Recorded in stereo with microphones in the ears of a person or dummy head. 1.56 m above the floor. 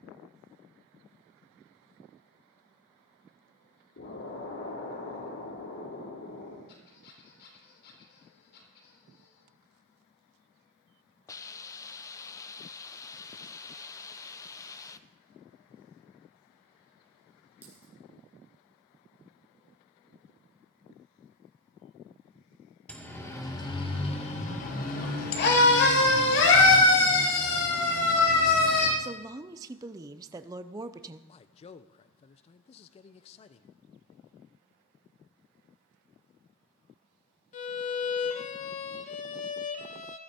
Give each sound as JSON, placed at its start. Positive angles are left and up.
{"t": 4.0, "sound": "an explosion", "side_deg": 60, "distance_m": 5.0}
{"t": 6.7, "sound": "a squeak", "side_deg": 60, "distance_m": 4.0}
{"t": 11.3, "sound": "a hiss", "side_deg": 15, "distance_m": 0.6}
{"t": 17.6, "sound": "a dropped coin", "side_deg": -10, "distance_m": 6.5}
{"t": 22.9, "sound": "a siren", "side_deg": 10, "distance_m": 2.0}
{"t": 29.0, "sound": "a woman speaking", "side_deg": -20, "distance_m": 0.6}
{"t": 31.3, "sound": "a man speaking", "side_deg": 30, "distance_m": 0.6}
{"t": 37.5, "sound": "a violin", "side_deg": 40, "distance_m": 1.2}